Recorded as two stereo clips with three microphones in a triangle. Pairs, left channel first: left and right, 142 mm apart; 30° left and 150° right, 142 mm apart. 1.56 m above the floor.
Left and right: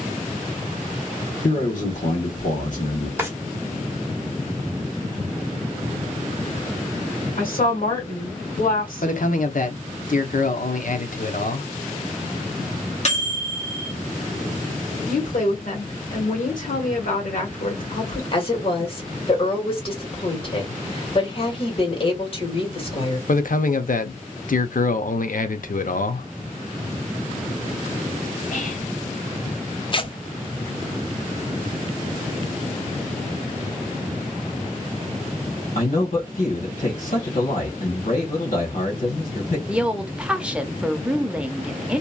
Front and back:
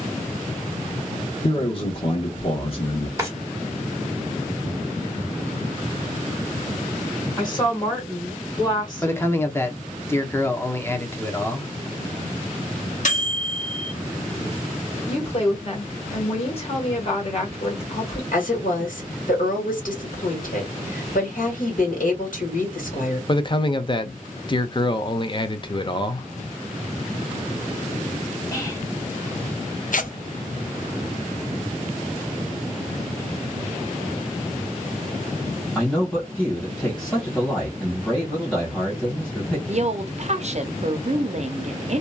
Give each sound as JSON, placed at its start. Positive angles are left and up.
{"t": 1.4, "sound": "a man speaking", "azimuth_deg": 75, "distance_m": 1.2}
{"t": 3.2, "sound": "a drawer", "azimuth_deg": -130, "distance_m": 1.1}
{"t": 7.4, "sound": "a woman speaking", "azimuth_deg": 90, "distance_m": 1.5}
{"t": 9.0, "sound": "a man speaking", "azimuth_deg": 100, "distance_m": 0.7}
{"t": 13.1, "sound": "a microwave", "azimuth_deg": 50, "distance_m": 1.4}
{"t": 15.1, "sound": "a woman speaking", "azimuth_deg": 75, "distance_m": 1.5}
{"t": 18.3, "sound": "a woman speaking", "azimuth_deg": 40, "distance_m": 1.7}
{"t": 23.3, "sound": "a man speaking", "azimuth_deg": 80, "distance_m": 0.5}
{"t": 28.5, "sound": "whispering", "azimuth_deg": 95, "distance_m": 1.3}
{"t": 29.9, "sound": "tearing paper", "azimuth_deg": 40, "distance_m": 0.6}
{"t": 35.8, "sound": "a man speaking", "azimuth_deg": 110, "distance_m": 1.2}
{"t": 39.7, "sound": "a woman speaking", "azimuth_deg": -170, "distance_m": 0.6}